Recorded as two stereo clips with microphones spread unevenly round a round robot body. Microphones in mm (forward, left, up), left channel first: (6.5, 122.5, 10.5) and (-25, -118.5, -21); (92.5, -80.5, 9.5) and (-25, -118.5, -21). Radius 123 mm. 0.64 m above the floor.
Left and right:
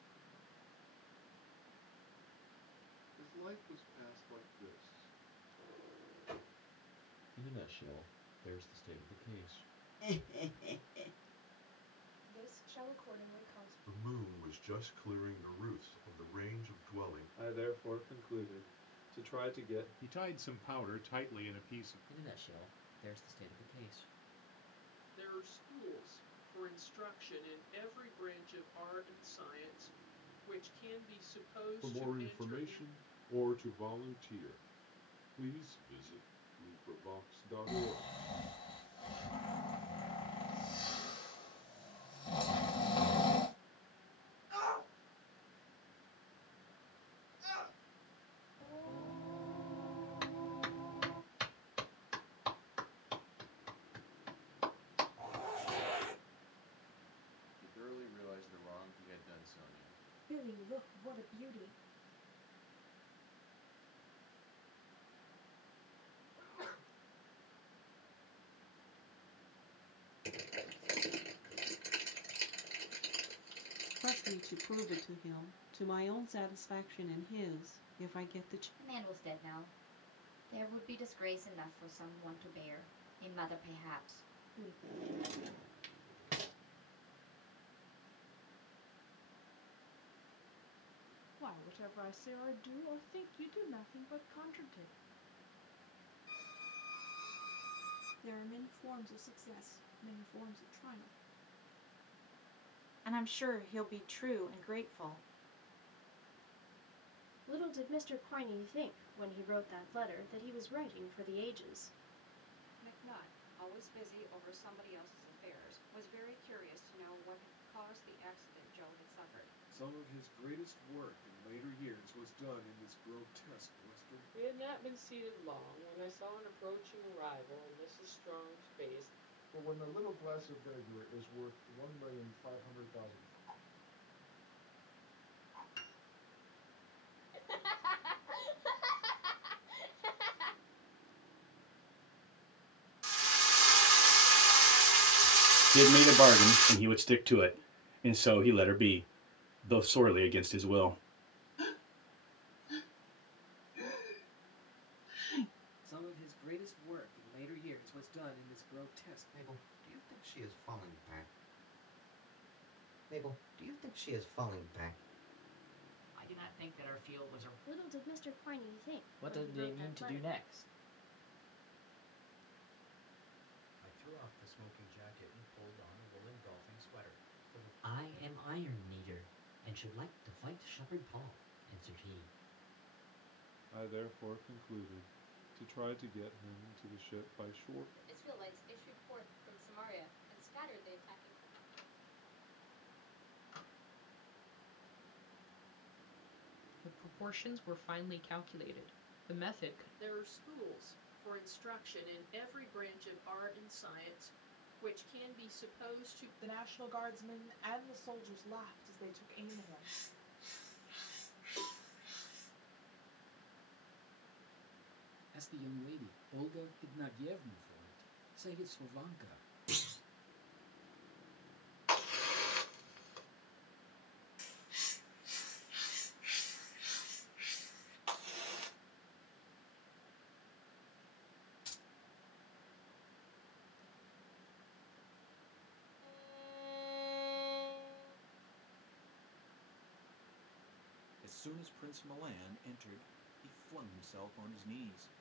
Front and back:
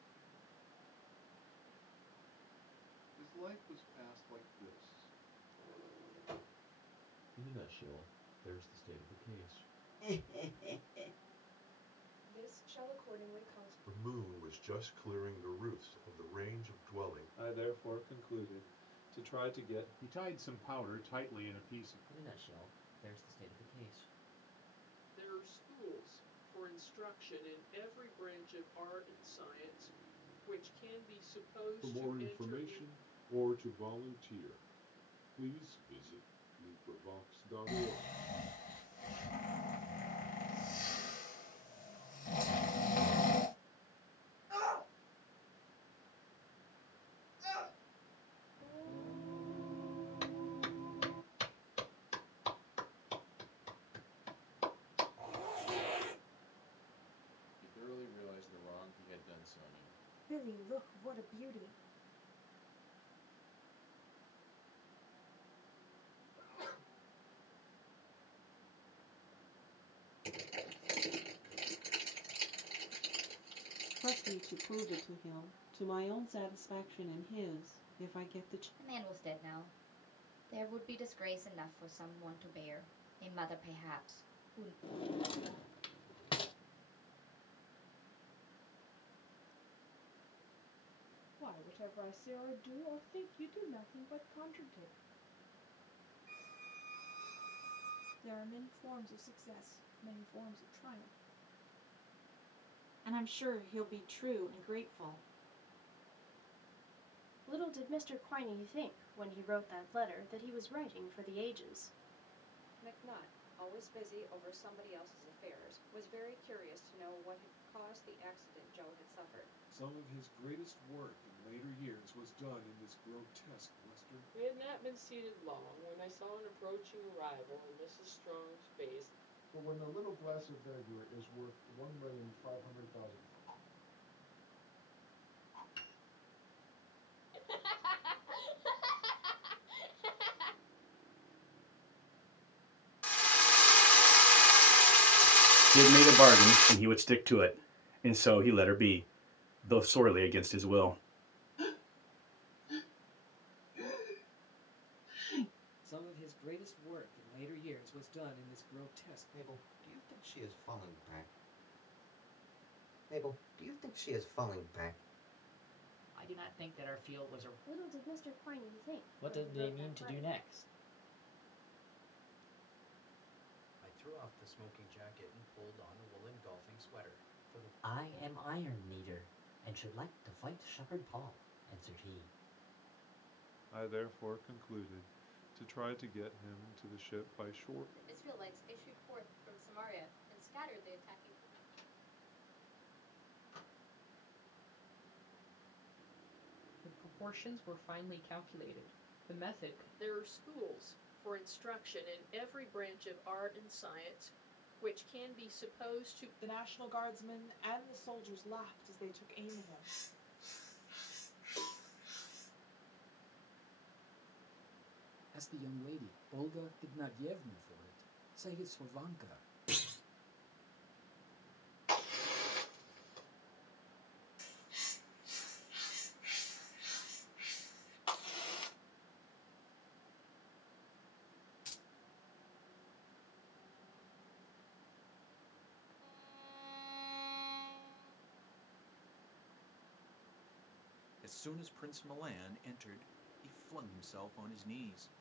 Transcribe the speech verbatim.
His life was passed like this. In a nutshell, there's the state of the case. This shall accordingly come to... The moon was just clearing the roofs of the range of dwelling. I therefore concluded to try to get... He tied some powder tightly in a piece of... In a nutshell, there's the state of the case. There are schools for instruction in every branch of art and science which can be supposed to... For more information in... or to volunteer, please visit LibriVox dot org. Billy, look, what a beauty. Trusting to prove it to him, to my own satisfaction and his, if I get the ch- The man was dead now. There would be disgrace enough for someone to bear. A mother, perhaps. Who... Why, whatever I say or do or think, you do nothing but contradict. There are many forms of success, many forms of triumph. And I'm sure he'll be true and grateful. Little did Mister Quiney think, when he wrote that letter, that he was writing for the ages. McNutt, always busy over somebody else's affairs, was very curious to know what had caused the accident Joe had suffered. Some of his greatest work in later years was done in this grotesque western. We had not been seated long when I saw an approaching arrival in Missus Strong's face. But when a little glass of vinegar is worth one million five hundred thousand. He had made a bargain, and he would stick to it, and so he let her be, though sorely against his will. Some of his greatest work in later years was done in this grotesque... Mabel, do you think she is falling back? Mabel, do you think she is falling back? I do not think that our field was a... Little did Mister Quiney think. What did they mean to do next? I threw off the smoking jacket and pulled on a woolen golfing sweater. The... I am Iron Needer, and should like to fight Shepherd Paul, answered he. I therefore concluded to try to get him to the ship by shore. The Israelites issued forth from Samaria and scattered the attacking. The proportions were finely calculated. The method... There are schools for instruction in every branch of art and science which can be supposed to... The National Guardsmen and the soldiers laughed as they took aim at him. As the young lady, Olga Ignatyevna, for it. Say it, Slovanka. As soon as Prince Milan entered, he flung himself on his knees.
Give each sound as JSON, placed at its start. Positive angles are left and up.
{"t": 3.2, "sound": "a man speaking", "azimuth_deg": -100, "distance_m": 1.7}
{"t": 5.6, "sound": "a sliding door", "azimuth_deg": -130, "distance_m": 1.9}
{"t": 7.4, "sound": "a man speaking", "azimuth_deg": 150, "distance_m": 0.7}
{"t": 10.0, "sound": "laughter", "azimuth_deg": 85, "distance_m": 1.1}
{"t": 12.3, "sound": "a woman speaking", "azimuth_deg": -155, "distance_m": 1.7}
{"t": 13.9, "sound": "a man speaking", "azimuth_deg": -110, "distance_m": 2.0}
{"t": 17.4, "sound": "a man speaking", "azimuth_deg": -15, "distance_m": 1.6}
{"t": 20.0, "sound": "a man speaking", "azimuth_deg": 70, "distance_m": 0.5}
{"t": 22.1, "sound": "a man speaking", "azimuth_deg": 115, "distance_m": 0.8}
{"t": 25.2, "sound": "a woman speaking", "azimuth_deg": 50, "distance_m": 1.3}
{"t": 31.8, "sound": "a man speaking", "azimuth_deg": 180, "distance_m": 0.8}
{"t": 37.7, "sound": "snoring", "azimuth_deg": 10, "distance_m": 0.6}
{"t": 44.5, "sound": "a shout", "azimuth_deg": -100, "distance_m": 2.0}
{"t": 48.6, "sound": "singing", "azimuth_deg": 145, "distance_m": 0.7}
{"t": 50.2, "sound": "a clap", "azimuth_deg": -15, "distance_m": 1.8}
{"t": 55.2, "sound": "a zipper", "azimuth_deg": -150, "distance_m": 1.8}
{"t": 57.6, "sound": "a man speaking", "azimuth_deg": -10, "distance_m": 1.0}
{"t": 60.3, "sound": "a woman speaking", "azimuth_deg": -55, "distance_m": 1.4}
{"t": 66.4, "sound": "a sneeze", "azimuth_deg": -5, "distance_m": 1.7}
{"t": 70.2, "sound": "crushing", "azimuth_deg": -170, "distance_m": 1.9}
{"t": 74.0, "sound": "a woman speaking", "azimuth_deg": 55, "distance_m": 0.7}
{"t": 78.8, "sound": "a woman speaking", "azimuth_deg": -115, "distance_m": 2.0}
{"t": 84.8, "sound": "a drawer", "azimuth_deg": -35, "distance_m": 0.6}
{"t": 91.4, "sound": "a woman speaking", "azimuth_deg": 55, "distance_m": 0.7}
{"t": 96.3, "sound": "a squeak", "azimuth_deg": 160, "distance_m": 0.6}
{"t": 98.2, "sound": "a woman speaking", "azimuth_deg": 80, "distance_m": 1.3}
{"t": 103.0, "sound": "a woman speaking", "azimuth_deg": 175, "distance_m": 0.8}
{"t": 107.5, "sound": "a woman speaking", "azimuth_deg": -95, "distance_m": 1.8}
{"t": 112.8, "sound": "a woman speaking", "azimuth_deg": -110, "distance_m": 2.0}
{"t": 119.7, "sound": "a man speaking", "azimuth_deg": -5, "distance_m": 1.2}
{"t": 124.3, "sound": "a woman speaking", "azimuth_deg": -155, "distance_m": 1.5}
{"t": 129.5, "sound": "a man speaking", "azimuth_deg": 25, "distance_m": 1.5}
{"t": 133.5, "sound": "a whoosh", "azimuth_deg": -15, "distance_m": 1.3}
{"t": 135.8, "sound": "a piano", "azimuth_deg": 5, "distance_m": 0.7}
{"t": 137.3, "sound": "laughter", "azimuth_deg": 10, "distance_m": 0.5}
{"t": 143.0, "sound": "a drill", "azimuth_deg": -65, "distance_m": 1.4}
{"t": 145.7, "sound": "a man speaking", "azimuth_deg": -140, "distance_m": 0.7}
{"t": 151.6, "sound": "a gasp", "azimuth_deg": 25, "distance_m": 0.8}
{"t": 155.8, "sound": "a man speaking", "azimuth_deg": -10, "distance_m": 1.3}
{"t": 159.3, "sound": "a man speaking", "azimuth_deg": -15, "distance_m": 2.0}
{"t": 163.1, "sound": "a man speaking", "azimuth_deg": -50, "distance_m": 1.6}
{"t": 166.2, "sound": "a man speaking", "azimuth_deg": -110, "distance_m": 2.0}
{"t": 167.7, "sound": "a woman speaking", "azimuth_deg": 95, "distance_m": 0.6}
{"t": 169.2, "sound": "a man speaking", "azimuth_deg": -15, "distance_m": 1.0}
{"t": 173.8, "sound": "a man speaking", "azimuth_deg": -85, "distance_m": 1.9}
{"t": 177.8, "sound": "a man speaking", "azimuth_deg": -55, "distance_m": 1.8}
{"t": 183.7, "sound": "a man speaking", "azimuth_deg": -90, "distance_m": 0.5}
{"t": 187.9, "sound": "a woman speaking", "azimuth_deg": -100, "distance_m": 2.5}
{"t": 191.5, "sound": "a microwave", "azimuth_deg": 65, "distance_m": 0.9}
{"t": 196.8, "sound": "a woman speaking", "azimuth_deg": 100, "distance_m": 0.8}
{"t": 200.0, "sound": "a woman speaking", "azimuth_deg": -90, "distance_m": 1.8}
{"t": 206.4, "sound": "a woman speaking", "azimuth_deg": -30, "distance_m": 1.5}
{"t": 209.5, "sound": "a bird", "azimuth_deg": -40, "distance_m": 1.1}
{"t": 211.6, "sound": "a cowbell", "azimuth_deg": -40, "distance_m": 1.3}
{"t": 215.3, "sound": "a man speaking", "azimuth_deg": -120, "distance_m": 0.8}
{"t": 219.7, "sound": "a clunk", "azimuth_deg": -85, "distance_m": 1.4}
{"t": 221.9, "sound": "a crack", "azimuth_deg": 65, "distance_m": 1.4}
{"t": 224.4, "sound": "a bird", "azimuth_deg": 55, "distance_m": 1.1}
{"t": 228.1, "sound": "a crack", "azimuth_deg": -35, "distance_m": 1.1}
{"t": 231.7, "sound": "keys jangling", "azimuth_deg": 10, "distance_m": 1.0}
{"t": 236.0, "sound": "a violin", "azimuth_deg": -110, "distance_m": 1.0}
{"t": 241.2, "sound": "a man speaking", "azimuth_deg": -95, "distance_m": 0.7}